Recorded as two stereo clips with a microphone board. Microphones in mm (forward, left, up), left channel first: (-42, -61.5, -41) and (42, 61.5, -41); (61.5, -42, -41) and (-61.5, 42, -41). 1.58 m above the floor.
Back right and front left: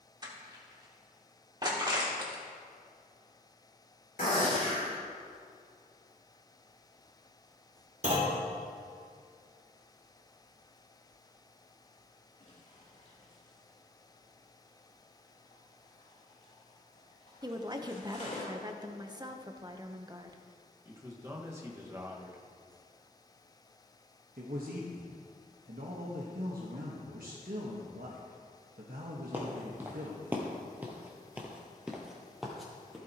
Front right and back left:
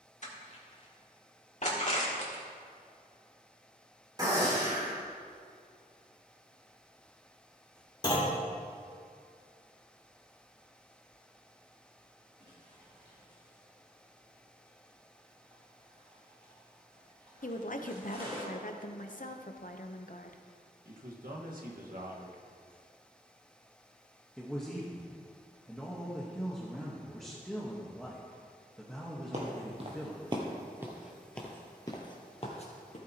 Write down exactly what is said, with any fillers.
He would like it better if I read them myself, replied Ermengarde. It was done as he desired. It was evening, and all the hills around him were still in the light. The valley was open and filled.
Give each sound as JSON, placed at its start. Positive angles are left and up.
{"t": 0.2, "sound": "crushing", "azimuth_deg": -5, "distance_m": 2.0}
{"t": 4.2, "sound": "a gunshot", "azimuth_deg": -150, "distance_m": 3.0}
{"t": 8.0, "sound": "a clunk", "azimuth_deg": 25, "distance_m": 2.5}
{"t": 12.4, "sound": "a splash", "azimuth_deg": -160, "distance_m": 3.0}
{"t": 17.4, "sound": "a woman speaking", "azimuth_deg": -5, "distance_m": 0.8}
{"t": 20.9, "sound": "a man speaking", "azimuth_deg": 125, "distance_m": 1.5}
{"t": 24.4, "sound": "a man speaking", "azimuth_deg": 55, "distance_m": 1.1}
{"t": 29.3, "sound": "footsteps", "azimuth_deg": 130, "distance_m": 2.5}